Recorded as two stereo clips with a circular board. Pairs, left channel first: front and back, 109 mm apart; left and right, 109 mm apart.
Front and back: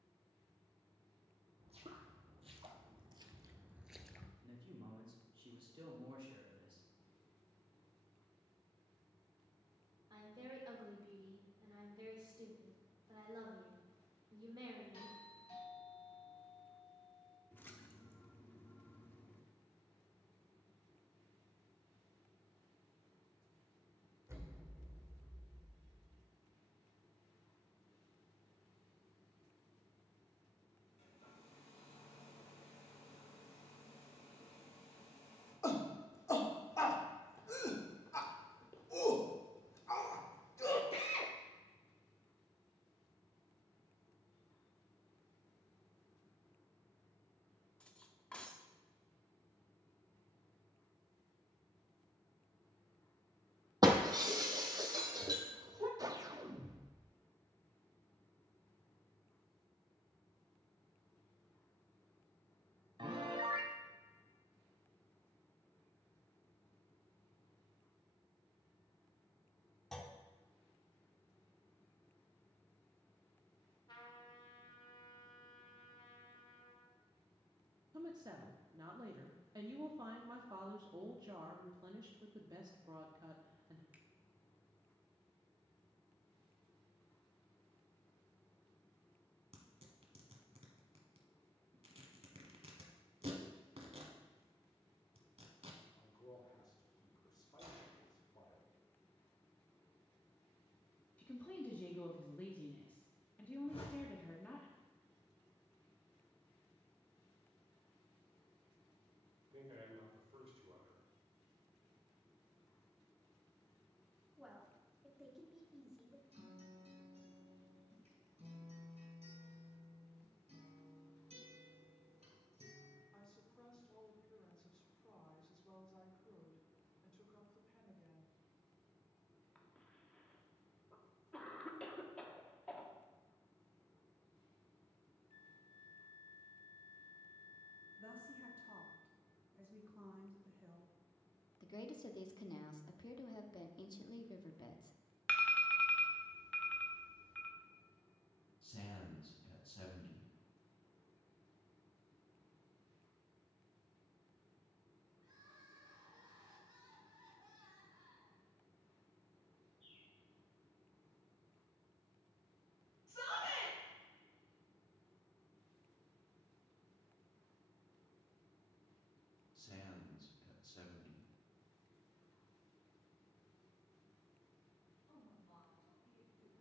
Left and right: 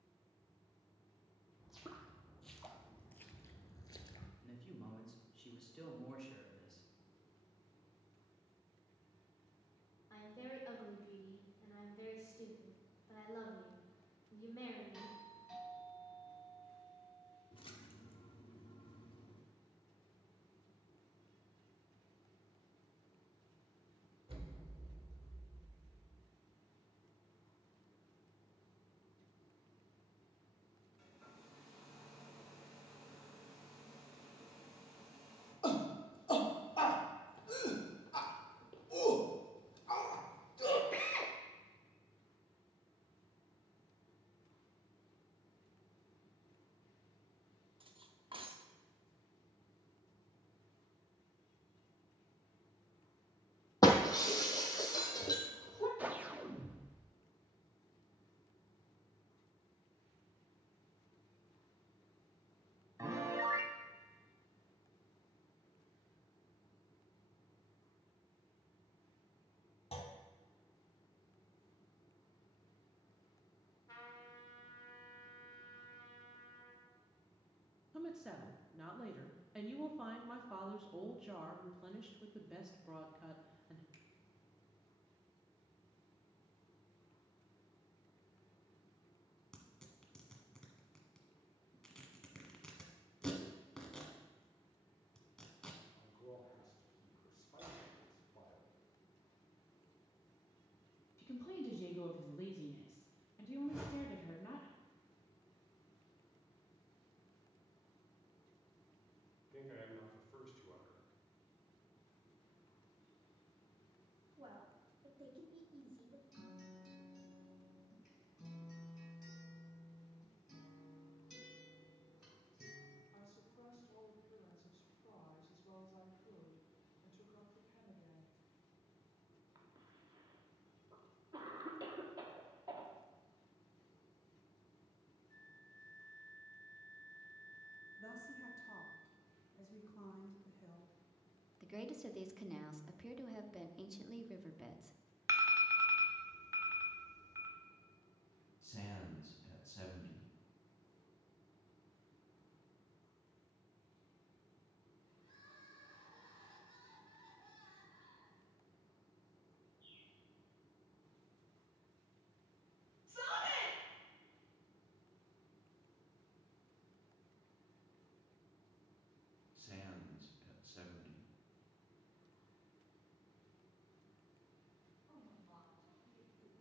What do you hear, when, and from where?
1.6 s footsteps: 175° right, 1.8 m; by 4.3 s 65° left, 0.8 m
4.4 s a man speaking: 175° left, 1.7 m
10.1 s a woman speaking: 145° left, 2 m
14.9 s a doorbell: 5° right, 3.5 m
17.5 s a splash: 70° left, 0.7 m
24.3 s an explosion: 120° right, 1.6 m
31.0 s a hair dryer: straight ahead, 3.5 m
35.6 s a shout: 60° left, 1.3 m
40.9 s a drill: 15° left, 1.0 m
47.8 s cutlery clinking: 75° right, 0.6 m
53.8 s breaking glass: 140° left, 1.1 m
56.0 s a whoosh: 155° right, 0.5 m
63.0 s a piano: 145° right, 0.9 m
69.9 s a clunk: 85° left, 1.0 m
73.9 s a trumpet: 35° left, 2.5 m
77.9 s a woman speaking: 170° right, 0.8 m
83.9 s a finger snap: 115° right, 0.9 m
89.5 s tearing paper: 175° left, 1.3 m
96.0 s a man speaking: 45° left, 2.5 m
97.6 s a gunshot: 160° right, 1.6 m
101.2 s a woman speaking: 60° left, 0.9 m
103.7 s a whoosh: 5° right, 3.5 m
109.5 s a man speaking: 175° left, 2.5 m
114.4 s a woman speaking: 95° right, 1.3 m
116.3 s a guitar: straight behind, 3.5 m
123.1 s a woman speaking: 85° left, 1.4 m
129.6 s a cough: 75° right, 1.4 m
135.3 s a flute: 30° left, 0.6 m
138.0 s a woman speaking: 125° left, 1.1 m
141.6 s a woman speaking: 5° right, 0.8 m
145.3 s an alarm: 65° right, 0.8 m
148.6 s a man speaking: 25° left, 3.5 m
155.2 s crying: 135° left, 3.5 m
159.8 s a bird: 160° left, 3.5 m
163.1 s a shout: 45° right, 3.5 m
169.6 s a man speaking: 25° right, 1.7 m
175.1 s a woman speaking: 15° left, 3.5 m